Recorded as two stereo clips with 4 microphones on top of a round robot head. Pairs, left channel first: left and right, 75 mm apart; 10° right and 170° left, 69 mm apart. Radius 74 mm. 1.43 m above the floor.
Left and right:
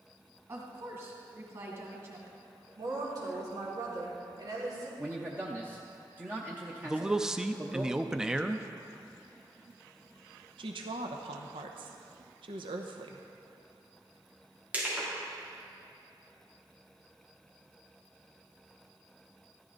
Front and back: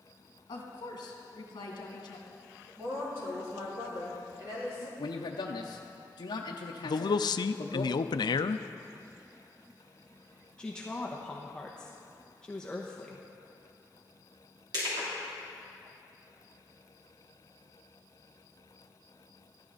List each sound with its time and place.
0.5 s a woman speaking: 35° right, 2 m
2.8 s a woman speaking: 125° right, 3.5 m
5.0 s a man speaking: 20° right, 0.7 m
6.8 s a man speaking: 5° right, 0.5 m
10.6 s a woman speaking: 90° right, 0.9 m
14.7 s crushing: 155° right, 3.5 m